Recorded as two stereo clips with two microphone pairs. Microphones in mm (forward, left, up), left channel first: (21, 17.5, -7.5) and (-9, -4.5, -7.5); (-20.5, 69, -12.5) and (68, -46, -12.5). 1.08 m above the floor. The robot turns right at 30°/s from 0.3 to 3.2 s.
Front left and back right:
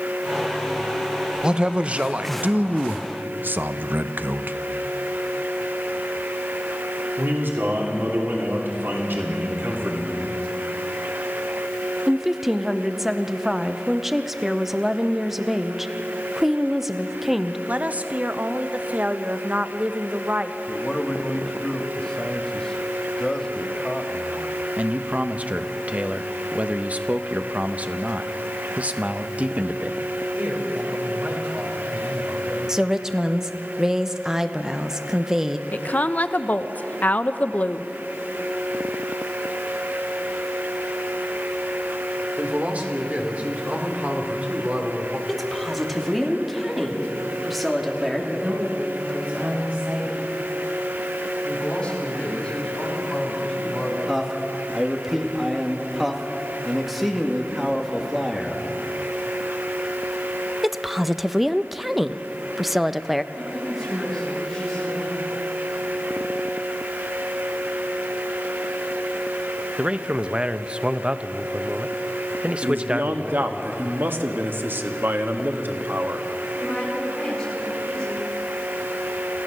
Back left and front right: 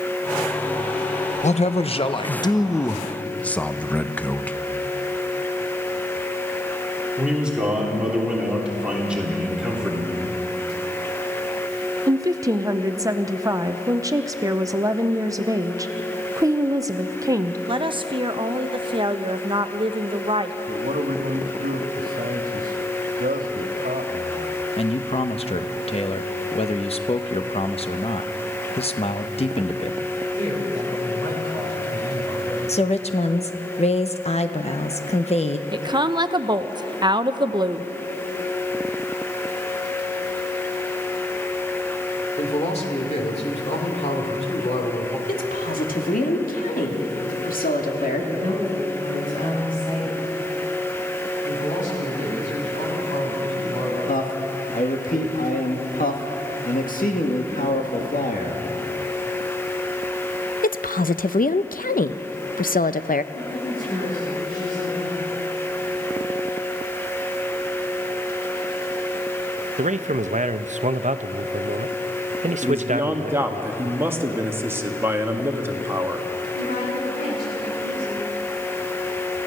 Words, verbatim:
Whatever shall I do? Sobbed Redcoat. When he was gone, Mother went out to find Jimmy and comforted him. In fifteen seventy-five, when Shakespeare was eleven years of age, Queen Elizabeth came to... Let us fear only the failure of not living the right. But what are we going to do if the scientist does get caught? And you promised her, Taylor, whether you spoke your promise or not. His smile deepened a bit. Sir Richmond's raised eyebrows conveyed... It come like a bolt out of the blue. In philosophy again, it seems often common for two rival... It's positively uncanny, Priscilla declared. Puff, I repeat, I am Puff, an exceedingly powerful flyer. It's positively uncanny, Priscilla declared. The ray from his lantern swung about to me for a moment. Then he switched down. It was beyond doubt that he must have been assisted by an omnipotent power.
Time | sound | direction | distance
1.4 | a man speaking | 155° left | 0.7 m
7.2 | a man speaking | 135° right | 3 m
12.1 | a woman speaking | 70° right | 0.7 m
17.7 | a woman speaking | 100° right | 0.9 m
20.7 | a man speaking | 35° right | 1.6 m
24.8 | a man speaking | 170° left | 0.8 m
30.4 | a man speaking | 170° right | 5 m
32.7 | a woman speaking | 150° left | 0.9 m
35.7 | a woman speaking | 5° left | 0.8 m
42.4 | a man speaking | 170° left | 2.5 m
45.3 | a woman speaking | 130° left | 2.5 m
48.2 | a woman speaking | straight behind | 9 m
51.4 | a man speaking | 105° left | 9 m
54.1 | a man speaking | 130° left | 2 m
60.6 | a woman speaking | 130° left | 0.6 m
63.3 | a woman speaking | 130° left | 7.5 m
69.8 | a man speaking | 85° right | 0.6 m
72.6 | a man speaking | 125° right | 1.4 m
76.5 | a woman speaking | 115° left | 10 m